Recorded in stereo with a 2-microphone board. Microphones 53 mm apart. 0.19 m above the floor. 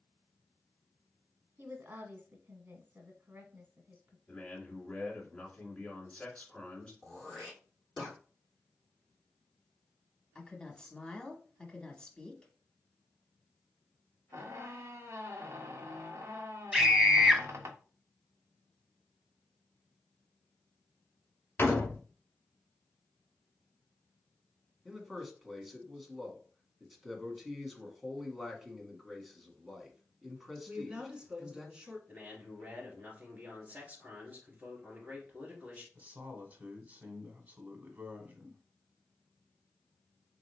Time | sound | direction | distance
1.6 | a woman speaking | 40° right (ahead or behind) | 1.3 m
4.3 | a man speaking | 15° left (ahead or behind) | 2.5 m
7.0 | throat clearing | 10° left (ahead or behind) | 2.5 m
10.3 | a woman speaking | 20° left (ahead or behind) | 1.1 m
14.3 | a squeak | 65° right (ahead or behind) | 1.3 m
16.7 | a scream | 10° right (ahead or behind) | 1.0 m
21.6 | a door slam | 50° left (ahead or behind) | 1.2 m
24.9 | a man speaking | centre (ahead or behind) | 1.3 m
30.7 | a woman speaking | 15° right (ahead or behind) | 1.8 m
32.1 | a man speaking | 30° right (ahead or behind) | 2.5 m
36.0 | a man speaking | 35° right (ahead or behind) | 1.2 m